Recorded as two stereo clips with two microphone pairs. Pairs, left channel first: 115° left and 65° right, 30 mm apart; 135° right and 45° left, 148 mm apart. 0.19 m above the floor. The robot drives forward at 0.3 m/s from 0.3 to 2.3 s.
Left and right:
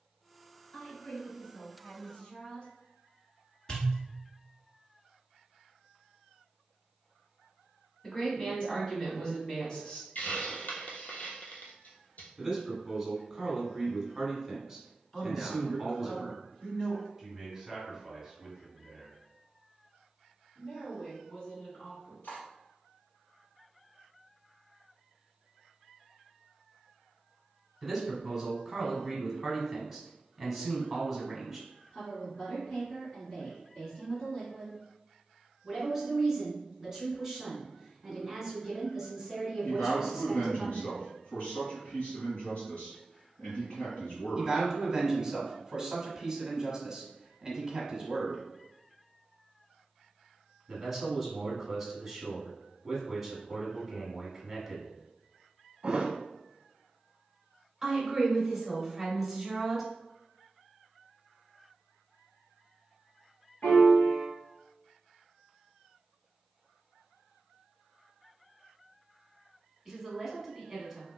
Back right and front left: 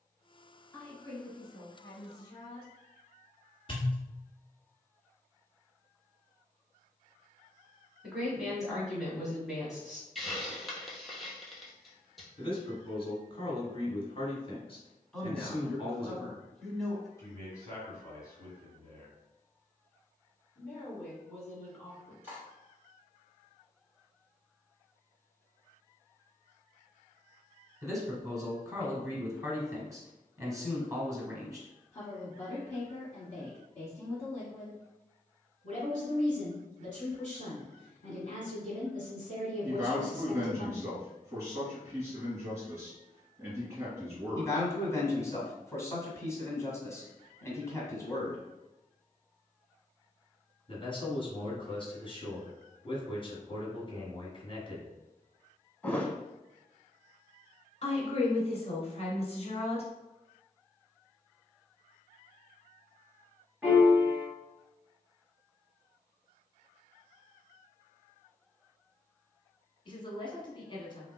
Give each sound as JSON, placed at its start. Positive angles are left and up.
{"t": 0.7, "sound": "a woman speaking", "azimuth_deg": 160, "distance_m": 1.5}
{"t": 3.7, "sound": "a pop", "azimuth_deg": 180, "distance_m": 1.2}
{"t": 8.0, "sound": "a woman speaking", "azimuth_deg": 130, "distance_m": 1.1}
{"t": 10.2, "sound": "a hiss", "azimuth_deg": 135, "distance_m": 0.8}
{"t": 12.4, "sound": "a man speaking", "azimuth_deg": -145, "distance_m": 1.5}
{"t": 15.1, "sound": "a man speaking", "azimuth_deg": 140, "distance_m": 1.0}
{"t": 17.2, "sound": "a man speaking", "azimuth_deg": -120, "distance_m": 1.6}
{"t": 20.6, "sound": "a woman speaking", "azimuth_deg": 145, "distance_m": 1.5}
{"t": 22.2, "sound": "cutlery clinking", "azimuth_deg": 120, "distance_m": 1.8}
{"t": 27.8, "sound": "a man speaking", "azimuth_deg": 25, "distance_m": 1.0}
{"t": 31.9, "sound": "a woman speaking", "azimuth_deg": 160, "distance_m": 1.4}
{"t": 35.6, "sound": "a woman speaking", "azimuth_deg": -135, "distance_m": 1.6}
{"t": 39.6, "sound": "a man speaking", "azimuth_deg": 110, "distance_m": 1.9}
{"t": 44.4, "sound": "a man speaking", "azimuth_deg": -100, "distance_m": 1.2}
{"t": 50.7, "sound": "a man speaking", "azimuth_deg": -135, "distance_m": 1.3}
{"t": 55.8, "sound": "a thud", "azimuth_deg": -55, "distance_m": 0.7}
{"t": 57.8, "sound": "a woman speaking", "azimuth_deg": -150, "distance_m": 1.5}
{"t": 63.6, "sound": "a piano", "azimuth_deg": 125, "distance_m": 1.8}
{"t": 69.8, "sound": "a woman speaking", "azimuth_deg": -150, "distance_m": 1.3}